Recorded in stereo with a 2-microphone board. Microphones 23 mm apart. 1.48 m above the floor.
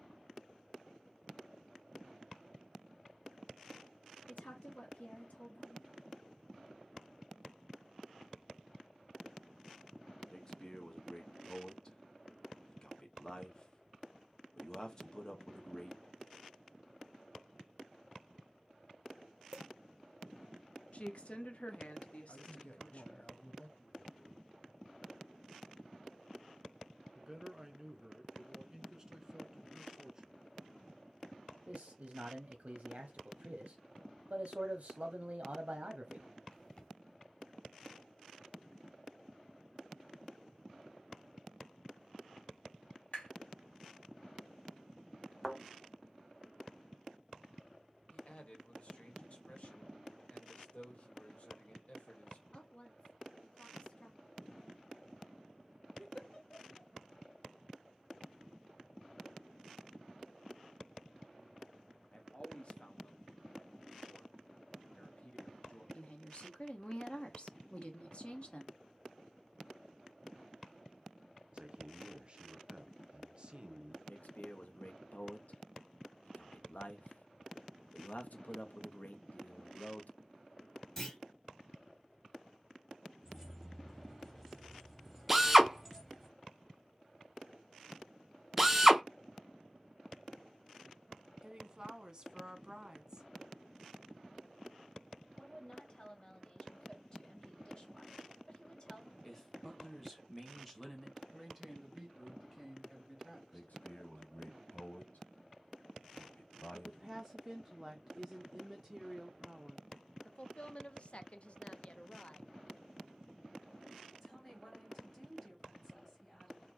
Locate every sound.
4.3 s a woman speaking: 70° left (ahead or behind), 0.9 m
10.3 s a man speaking: 25° left (ahead or behind), 0.9 m
19.5 s a clink: 30° right (ahead or behind), 0.6 m
20.9 s a woman speaking: 55° left (ahead or behind), 0.9 m
22.3 s a man speaking: 70° left (ahead or behind), 1.2 m
27.1 s a man speaking: 20° right (ahead or behind), 1.2 m
31.7 s a man speaking: 60° right (ahead or behind), 0.6 m
36.5 s a crack: 30° left (ahead or behind), 2.5 m
43.1 s tapping: 45° left (ahead or behind), 1.7 m
45.4 s a thud: centre (ahead or behind), 1.1 m
48.1 s a man speaking: 55° left (ahead or behind), 1.3 m
52.5 s a woman speaking: 40° left (ahead or behind), 1.1 m
56.0 s a giggle: 25° left (ahead or behind), 1.1 m
62.1 s a man speaking: 45° left (ahead or behind), 1.0 m
65.9 s a woman speaking: 45° left (ahead or behind), 1.1 m
71.5 s a man speaking: 40° right (ahead or behind), 0.9 m
74.1 s a man speaking: 70° left (ahead or behind), 0.7 m
81.0 s a clunk: 15° left (ahead or behind), 2.5 m
83.2 s keys jangling: 10° left (ahead or behind), 2.5 m
85.3 s a drill: 5° right (ahead or behind), 0.6 m
91.4 s a woman speaking: 25° right (ahead or behind), 1.0 m
95.4 s a woman speaking: 30° left (ahead or behind), 1.9 m
99.2 s a man speaking: 10° left (ahead or behind), 1.7 m
101.3 s a man speaking: 5° left (ahead or behind), 1.9 m
103.5 s a man speaking: 85° left, 1.3 m
106.7 s a woman speaking: 5° right (ahead or behind), 0.6 m
110.2 s a woman speaking: 45° left (ahead or behind), 0.6 m
114.2 s a woman speaking: 5° left (ahead or behind), 2 m